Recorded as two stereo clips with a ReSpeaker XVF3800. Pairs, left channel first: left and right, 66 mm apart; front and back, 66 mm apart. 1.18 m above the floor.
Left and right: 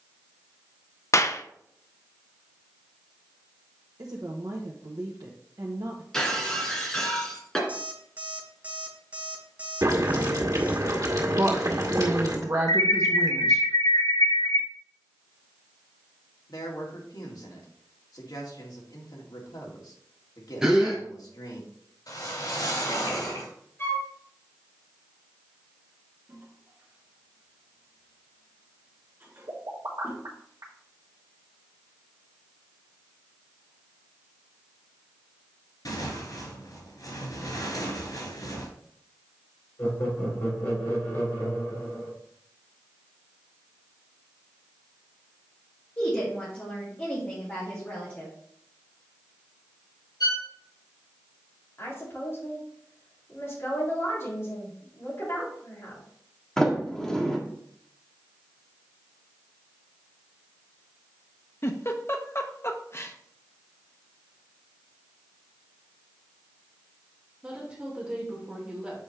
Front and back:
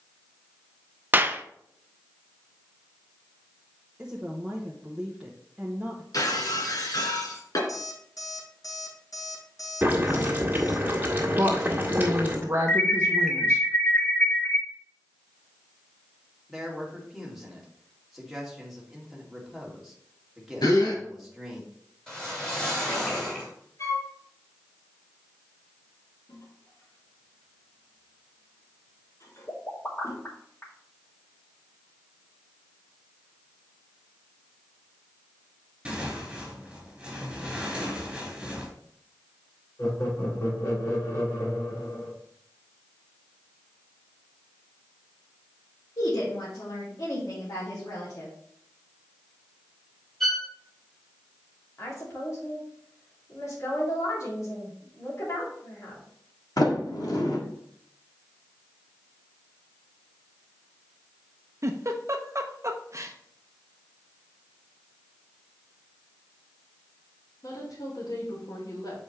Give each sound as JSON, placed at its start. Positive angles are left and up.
{"t": 1.1, "sound": "a clap", "azimuth_deg": 125, "distance_m": 0.5}
{"t": 4.0, "sound": "a woman speaking", "azimuth_deg": -105, "distance_m": 0.9}
{"t": 6.1, "sound": "breaking glass", "azimuth_deg": 10, "distance_m": 2.5}
{"t": 7.7, "sound": "an alarm clock", "azimuth_deg": -20, "distance_m": 2.5}
{"t": 9.8, "sound": "boiling", "azimuth_deg": -115, "distance_m": 1.6}
{"t": 11.4, "sound": "a woman speaking", "azimuth_deg": -125, "distance_m": 1.0}
{"t": 12.7, "sound": "an alarm", "azimuth_deg": 75, "distance_m": 1.2}
{"t": 16.5, "sound": "a man speaking", "azimuth_deg": 95, "distance_m": 2.0}
{"t": 20.6, "sound": "a gasp", "azimuth_deg": -5, "distance_m": 1.9}
{"t": 22.1, "sound": "a whoosh", "azimuth_deg": 80, "distance_m": 2.5}
{"t": 23.8, "sound": "a flute", "azimuth_deg": 40, "distance_m": 3.5}
{"t": 26.3, "sound": "a toilet flushing", "azimuth_deg": -35, "distance_m": 3.0}
{"t": 29.5, "sound": "a pop", "azimuth_deg": -60, "distance_m": 1.8}
{"t": 35.9, "sound": "tearing paper", "azimuth_deg": 105, "distance_m": 3.0}
{"t": 39.8, "sound": "laughter", "azimuth_deg": 45, "distance_m": 3.0}
{"t": 46.0, "sound": "a woman speaking", "azimuth_deg": 30, "distance_m": 2.0}
{"t": 50.2, "sound": "a violin", "azimuth_deg": 85, "distance_m": 1.8}
{"t": 51.8, "sound": "a woman speaking", "azimuth_deg": 40, "distance_m": 3.5}
{"t": 56.6, "sound": "a sliding door", "azimuth_deg": 10, "distance_m": 1.5}
{"t": 61.6, "sound": "a giggle", "azimuth_deg": 140, "distance_m": 0.7}
{"t": 67.4, "sound": "a woman speaking", "azimuth_deg": -20, "distance_m": 2.0}